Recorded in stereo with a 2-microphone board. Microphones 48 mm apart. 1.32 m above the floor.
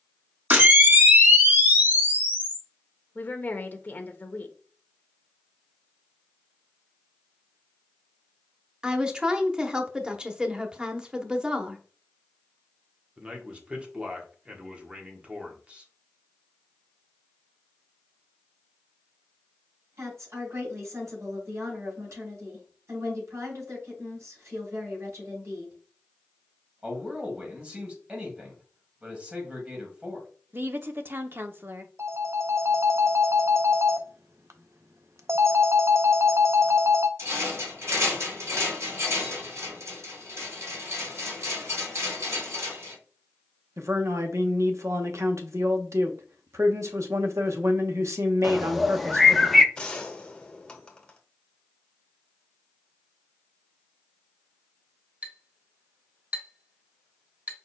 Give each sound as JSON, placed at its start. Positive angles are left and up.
{"t": 0.5, "sound": "a camera shutter", "side_deg": -40, "distance_m": 1.2}
{"t": 3.1, "sound": "a woman speaking", "side_deg": 40, "distance_m": 0.8}
{"t": 8.8, "sound": "a woman speaking", "side_deg": -20, "distance_m": 0.8}
{"t": 13.2, "sound": "a man speaking", "side_deg": -25, "distance_m": 1.3}
{"t": 20.0, "sound": "a woman speaking", "side_deg": -85, "distance_m": 3.0}
{"t": 26.8, "sound": "a man speaking", "side_deg": -25, "distance_m": 2.0}
{"t": 30.5, "sound": "a woman speaking", "side_deg": -50, "distance_m": 0.6}
{"t": 32.0, "sound": "a phone ringing", "side_deg": -75, "distance_m": 0.5}
{"t": 37.2, "sound": "a rattle", "side_deg": -75, "distance_m": 2.5}
{"t": 43.8, "sound": "a man speaking", "side_deg": -75, "distance_m": 0.9}
{"t": 48.4, "sound": "a bird", "side_deg": -5, "distance_m": 0.5}
{"t": 49.8, "sound": "a gunshot", "side_deg": 15, "distance_m": 1.1}
{"t": 55.2, "sound": "a clink", "side_deg": -35, "distance_m": 1.4}